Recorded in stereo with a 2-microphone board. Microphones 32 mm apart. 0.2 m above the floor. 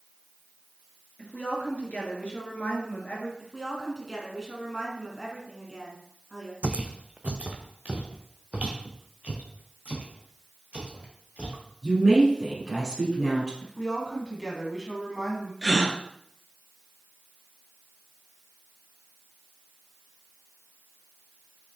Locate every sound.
1.2 s a woman speaking: 50° left (ahead or behind), 2.5 m
3.4 s a woman speaking: 10° right (ahead or behind), 1.9 m
6.6 s footsteps: 40° right (ahead or behind), 0.7 m
11.8 s a woman speaking: 25° right (ahead or behind), 2.5 m
13.6 s a woman speaking: 15° right (ahead or behind), 1.2 m
15.6 s a gasp: 10° right (ahead or behind), 1.3 m